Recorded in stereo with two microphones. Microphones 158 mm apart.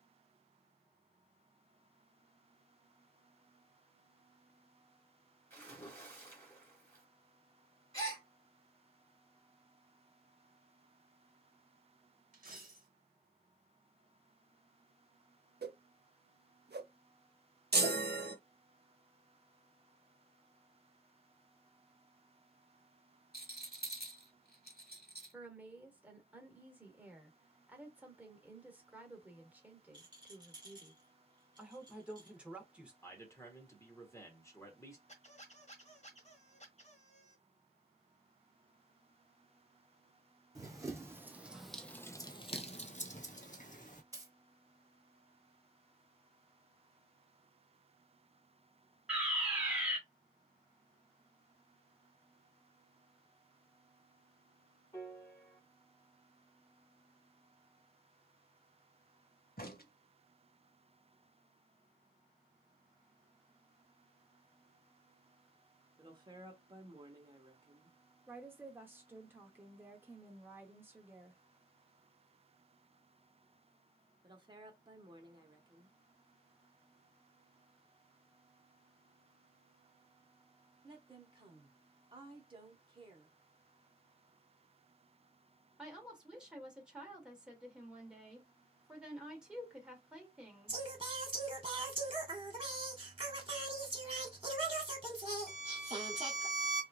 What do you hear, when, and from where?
5.5 s a splash: 15° left (ahead or behind), 1.7 m
7.9 s a gasp: 20° left (ahead or behind), 1.9 m
12.3 s a dropped coin: 55° right (ahead or behind), 1.1 m
15.6 s a whoosh: 80° right, 0.5 m
17.7 s a chime: 75° right (ahead or behind), 0.8 m
23.3 s a rattle: 65° left (ahead or behind), 1.2 m
25.3 s a woman speaking: 10° right (ahead or behind), 1.1 m
29.9 s a rattle: 25° right (ahead or behind), 1.2 m
31.6 s a man speaking: 5° right (ahead or behind), 1.2 m
33.0 s a man speaking: 15° left (ahead or behind), 1.2 m
35.1 s a squeak: 45° left (ahead or behind), 1.3 m
40.5 s running footsteps: 20° right (ahead or behind), 1.0 m; by 44.0 s 50° left (ahead or behind), 1.0 m
44.1 s a dropped coin: 20° right (ahead or behind), 1.0 m
49.1 s a fire alarm: 5° right (ahead or behind), 1.9 m
54.9 s a piano: 20° left (ahead or behind), 1.3 m
59.6 s a crack: 65° left (ahead or behind), 0.7 m
66.0 s a woman speaking: 25° right (ahead or behind), 0.9 m
68.3 s a woman speaking: 15° right (ahead or behind), 0.8 m
74.2 s a woman speaking: 30° right (ahead or behind), 1.0 m
80.8 s a woman speaking: 30° right (ahead or behind), 1.1 m
85.8 s a woman speaking: 5° right (ahead or behind), 1.6 m
90.7 s singing: 35° right (ahead or behind), 1.6 m
95.5 s a violin: centre (ahead or behind), 1.4 m